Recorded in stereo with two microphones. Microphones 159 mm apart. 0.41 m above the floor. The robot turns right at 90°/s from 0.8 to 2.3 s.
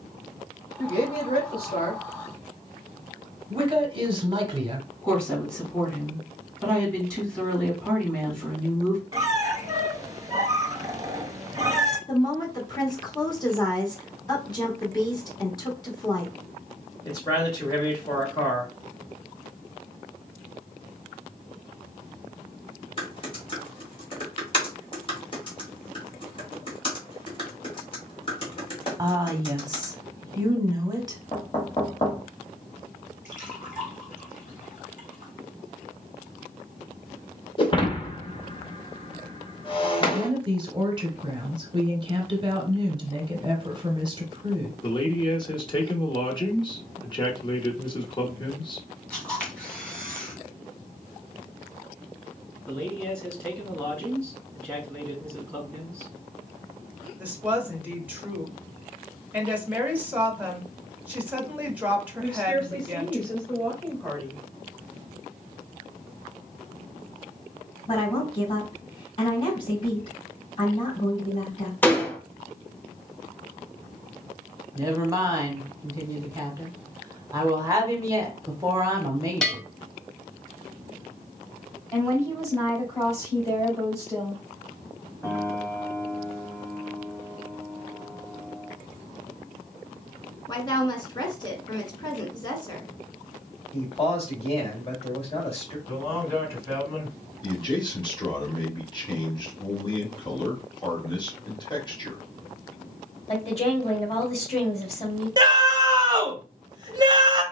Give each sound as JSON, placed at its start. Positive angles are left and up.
{"t": 0.8, "sound": "a man speaking", "azimuth_deg": 15, "distance_m": 3.0}
{"t": 3.5, "sound": "a man speaking", "side_deg": -30, "distance_m": 1.2}
{"t": 5.0, "sound": "a woman speaking", "side_deg": 5, "distance_m": 2.0}
{"t": 9.1, "sound": "a squeak", "side_deg": -20, "distance_m": 0.8}
{"t": 12.1, "sound": "a woman speaking", "side_deg": 25, "distance_m": 1.3}
{"t": 17.0, "sound": "a man speaking", "side_deg": 25, "distance_m": 1.6}
{"t": 23.0, "sound": "typing on a keyboard", "side_deg": 35, "distance_m": 1.8}
{"t": 29.0, "sound": "a woman speaking", "side_deg": -25, "distance_m": 1.1}
{"t": 31.3, "sound": "knocking", "side_deg": 35, "distance_m": 1.4}
{"t": 33.2, "sound": "a splash", "side_deg": 55, "distance_m": 1.4}
{"t": 37.6, "sound": "breaking glass", "side_deg": 30, "distance_m": 0.7}
{"t": 40.0, "sound": "a woman speaking", "side_deg": -30, "distance_m": 1.2}
{"t": 44.8, "sound": "a man speaking", "side_deg": 30, "distance_m": 0.9}
{"t": 49.1, "sound": "a camera shutter", "side_deg": 5, "distance_m": 2.0}
{"t": 52.7, "sound": "a man speaking", "side_deg": 5, "distance_m": 2.0}
{"t": 57.2, "sound": "a woman speaking", "side_deg": -10, "distance_m": 1.0}
{"t": 62.2, "sound": "a woman speaking", "side_deg": 5, "distance_m": 1.6}
{"t": 67.9, "sound": "a woman speaking", "side_deg": 35, "distance_m": 2.5}
{"t": 71.8, "sound": "a door slam", "side_deg": 10, "distance_m": 1.0}
{"t": 74.8, "sound": "a woman speaking", "side_deg": -20, "distance_m": 1.2}
{"t": 79.4, "sound": "a bell", "side_deg": 5, "distance_m": 0.8}
{"t": 81.9, "sound": "a woman speaking", "side_deg": 20, "distance_m": 2.5}
{"t": 85.2, "sound": "a piano", "side_deg": 10, "distance_m": 2.0}
{"t": 90.5, "sound": "a woman speaking", "side_deg": 30, "distance_m": 1.2}
{"t": 93.7, "sound": "a man speaking", "side_deg": 40, "distance_m": 1.8}
{"t": 95.9, "sound": "a man speaking", "side_deg": 20, "distance_m": 3.0}
{"t": 97.4, "sound": "a man speaking", "side_deg": 30, "distance_m": 1.7}
{"t": 103.3, "sound": "a woman speaking", "side_deg": 40, "distance_m": 2.0}
{"t": 105.4, "sound": "a scream", "side_deg": -25, "distance_m": 1.0}